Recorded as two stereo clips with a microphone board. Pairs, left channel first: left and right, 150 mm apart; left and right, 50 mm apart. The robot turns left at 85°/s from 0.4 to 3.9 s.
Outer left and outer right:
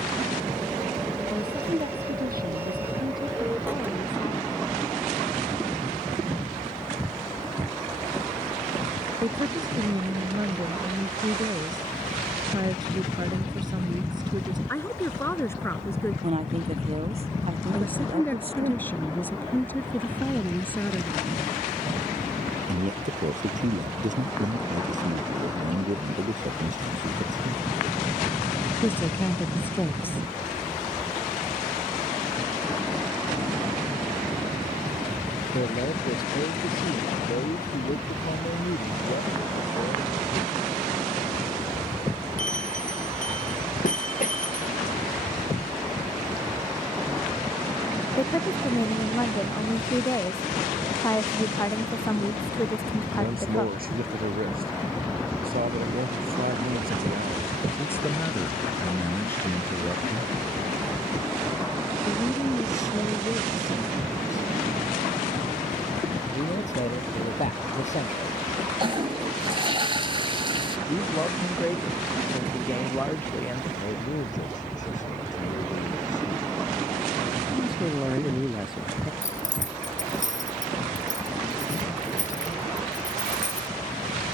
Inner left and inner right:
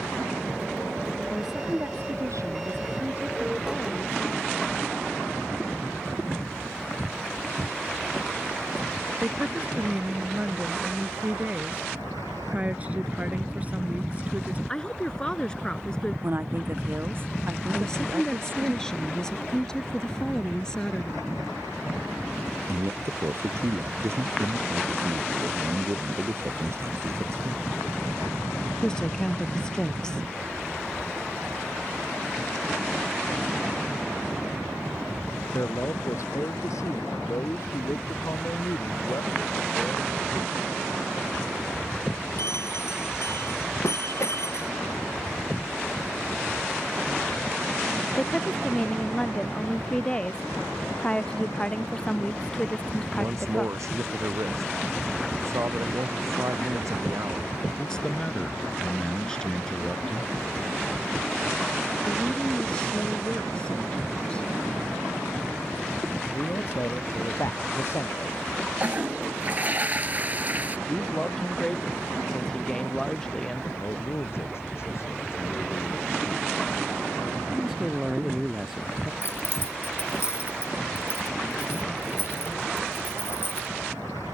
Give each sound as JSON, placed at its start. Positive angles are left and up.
{"t": 1.3, "sound": "a woman speaking", "azimuth_deg": 10}
{"t": 9.2, "sound": "a woman speaking", "side_deg": -30}
{"t": 14.7, "sound": "a woman speaking", "side_deg": 15}
{"t": 16.2, "sound": "a woman speaking", "side_deg": -45}
{"t": 17.7, "sound": "a woman speaking", "side_deg": 15}
{"t": 22.7, "sound": "a man speaking", "side_deg": -60}
{"t": 28.8, "sound": "a woman speaking", "side_deg": 15}
{"t": 35.5, "sound": "a man speaking", "side_deg": 80}
{"t": 42.4, "sound": "a bell", "side_deg": 60}
{"t": 48.2, "sound": "a woman speaking", "side_deg": 20}
{"t": 53.2, "sound": "a man speaking", "side_deg": -75}
{"t": 57.8, "sound": "a man speaking", "side_deg": 15}
{"t": 62.0, "sound": "a woman speaking", "side_deg": 20}
{"t": 66.3, "sound": "a man speaking", "side_deg": 50}
{"t": 68.8, "sound": "a toilet flushing", "side_deg": -35}
{"t": 70.9, "sound": "a man speaking", "side_deg": 15}
{"t": 73.8, "sound": "a man speaking", "side_deg": 55}
{"t": 77.5, "sound": "a man speaking", "side_deg": -5}
{"t": 79.2, "sound": "keys jangling", "side_deg": 55}